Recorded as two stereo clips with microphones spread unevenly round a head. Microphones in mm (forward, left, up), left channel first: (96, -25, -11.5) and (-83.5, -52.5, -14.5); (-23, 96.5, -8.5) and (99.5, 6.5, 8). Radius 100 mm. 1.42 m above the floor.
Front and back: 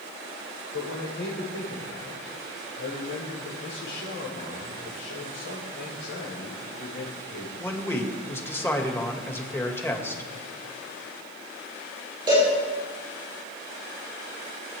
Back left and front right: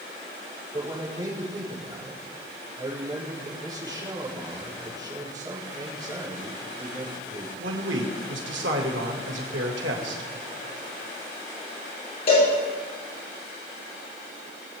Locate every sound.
0.7 s a man speaking: 25° left, 7 m
7.6 s a man speaking: 70° right, 2.5 m
12.3 s a cowbell: 120° left, 7.5 m